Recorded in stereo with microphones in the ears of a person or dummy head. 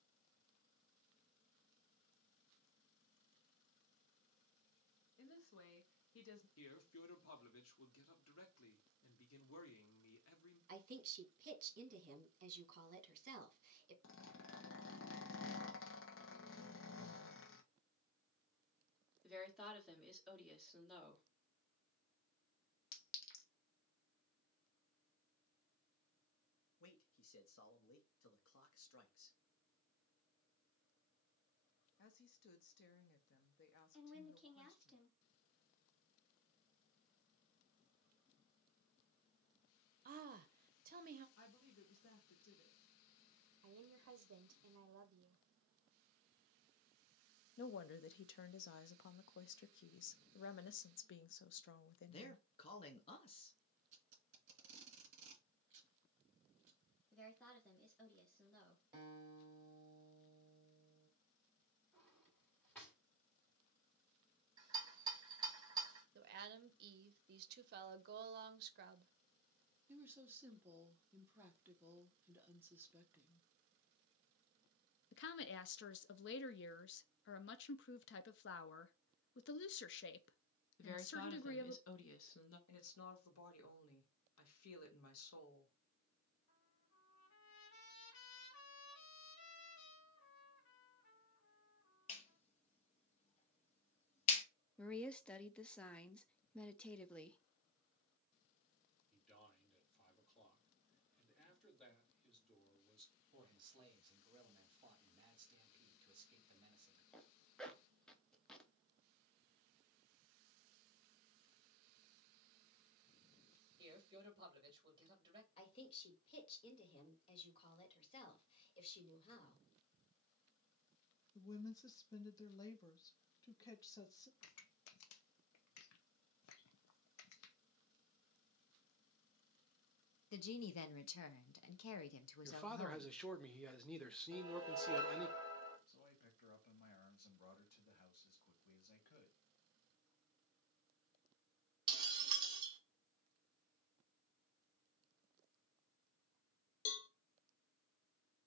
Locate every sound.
5.2 s a woman speaking: 70° left (ahead or behind), 1.1 m
6.6 s a man speaking: 75° left (ahead or behind), 1.4 m
10.7 s a woman speaking: 50° right (ahead or behind), 1.3 m
14.0 s a zipper: 60° left (ahead or behind), 0.9 m
19.2 s a woman speaking: centre (ahead or behind), 2 m
22.9 s a clink: 50° left (ahead or behind), 1.1 m
26.8 s a man speaking: 80° left, 1.1 m
32.0 s a woman speaking: 60° left (ahead or behind), 0.9 m
33.9 s a woman speaking: 5° right (ahead or behind), 2.0 m
40.0 s a woman speaking: 40° right (ahead or behind), 0.6 m
41.4 s a woman speaking: 65° left (ahead or behind), 1.2 m
43.6 s a woman speaking: 80° right, 0.5 m
47.6 s a woman speaking: 65° left (ahead or behind), 0.5 m
52.1 s a man speaking: 30° left (ahead or behind), 0.8 m
53.9 s tape being pulled: 40° right (ahead or behind), 2.0 m
57.1 s a woman speaking: centre (ahead or behind), 1.3 m
58.9 s a guitar: 30° right (ahead or behind), 2.5 m
61.9 s a drawer: 10° left (ahead or behind), 2.5 m
64.6 s a rattle: 25° right (ahead or behind), 2.0 m
66.2 s a woman speaking: 55° right (ahead or behind), 0.7 m
69.9 s a woman speaking: 10° right (ahead or behind), 1.2 m
75.1 s a woman speaking: 55° left (ahead or behind), 0.6 m
80.8 s a woman speaking: 65° left (ahead or behind), 1.0 m
82.7 s a woman speaking: 80° left, 1.3 m
86.5 s a trumpet: 70° left (ahead or behind), 1.7 m
92.1 s a clap: 30° left (ahead or behind), 1.2 m
94.8 s a woman speaking: 5° left (ahead or behind), 0.5 m
99.1 s a man speaking: centre (ahead or behind), 2.5 m
103.3 s a man speaking: 30° right (ahead or behind), 2 m
107.1 s a zipper: 5° left (ahead or behind), 0.7 m
113.8 s a man speaking: 20° right (ahead or behind), 2 m
115.6 s a woman speaking: 25° left (ahead or behind), 1.7 m
121.3 s a woman speaking: 20° left (ahead or behind), 1.0 m
124.4 s a pop: 85° left, 0.6 m
130.3 s a woman speaking: 80° left, 0.7 m
132.4 s a man speaking: 5° left (ahead or behind), 0.6 m
134.3 s a whoosh: 20° right (ahead or behind), 2 m
135.9 s a man speaking: 50° left (ahead or behind), 1.3 m
141.9 s breaking glass: 30° right (ahead or behind), 2.5 m
146.8 s a cowbell: 40° left (ahead or behind), 0.8 m